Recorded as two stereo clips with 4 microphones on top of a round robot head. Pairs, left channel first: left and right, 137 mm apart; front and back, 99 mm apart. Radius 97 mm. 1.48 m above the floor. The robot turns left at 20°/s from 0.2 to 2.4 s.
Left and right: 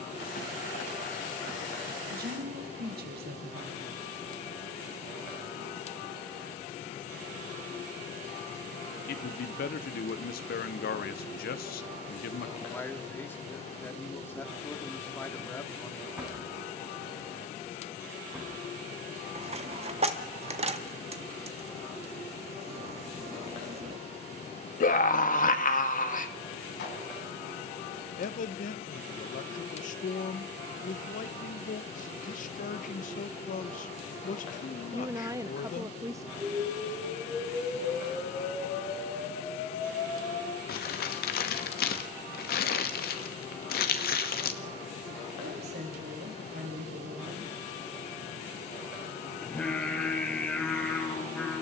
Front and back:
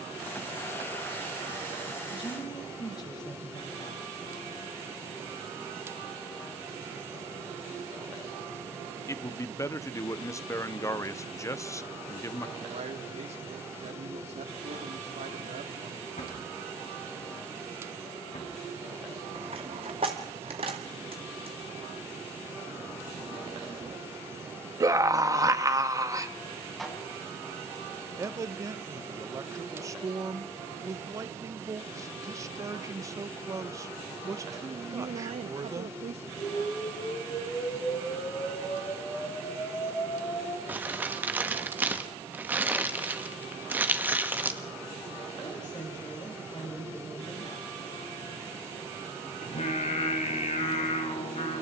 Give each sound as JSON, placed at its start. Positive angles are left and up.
{"t": 2.1, "sound": "a woman speaking", "azimuth_deg": -60, "distance_m": 1.7}
{"t": 9.1, "sound": "a man speaking", "azimuth_deg": 60, "distance_m": 1.1}
{"t": 12.6, "sound": "a man speaking", "azimuth_deg": 165, "distance_m": 4.0}
{"t": 16.2, "sound": "a drawer", "azimuth_deg": -10, "distance_m": 6.5}
{"t": 19.4, "sound": "a dropped coin", "azimuth_deg": -125, "distance_m": 1.2}
{"t": 24.8, "sound": "a scream", "azimuth_deg": 120, "distance_m": 2.0}
{"t": 26.8, "sound": "dishes clattering", "azimuth_deg": 85, "distance_m": 8.5}
{"t": 28.2, "sound": "a man speaking", "azimuth_deg": 120, "distance_m": 1.0}
{"t": 34.9, "sound": "a woman speaking", "azimuth_deg": -160, "distance_m": 0.6}
{"t": 36.4, "sound": "an explosion", "azimuth_deg": 30, "distance_m": 9.0}
{"t": 40.7, "sound": "crumpling", "azimuth_deg": 105, "distance_m": 1.8}
{"t": 45.4, "sound": "a woman speaking", "azimuth_deg": -65, "distance_m": 8.5}
{"t": 49.4, "sound": "singing", "azimuth_deg": 5, "distance_m": 3.0}